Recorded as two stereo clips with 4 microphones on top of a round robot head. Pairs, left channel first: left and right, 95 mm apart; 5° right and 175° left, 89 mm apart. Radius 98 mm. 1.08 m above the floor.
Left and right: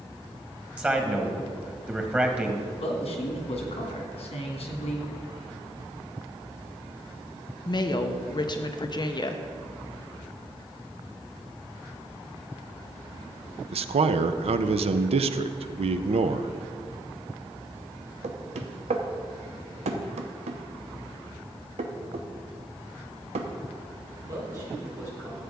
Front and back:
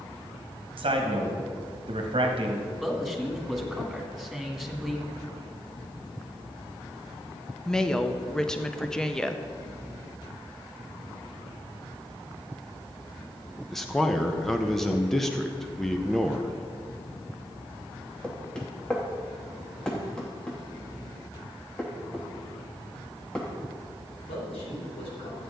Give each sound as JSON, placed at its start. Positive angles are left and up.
{"t": 0.8, "sound": "a man speaking", "azimuth_deg": -165, "distance_m": 1.4}
{"t": 2.8, "sound": "a man speaking", "azimuth_deg": 85, "distance_m": 2.0}
{"t": 7.7, "sound": "a woman speaking", "azimuth_deg": 75, "distance_m": 0.7}
{"t": 13.7, "sound": "a man speaking", "azimuth_deg": -90, "distance_m": 0.6}
{"t": 18.2, "sound": "knocking", "azimuth_deg": -90, "distance_m": 0.7}
{"t": 24.2, "sound": "a man speaking", "azimuth_deg": -25, "distance_m": 3.0}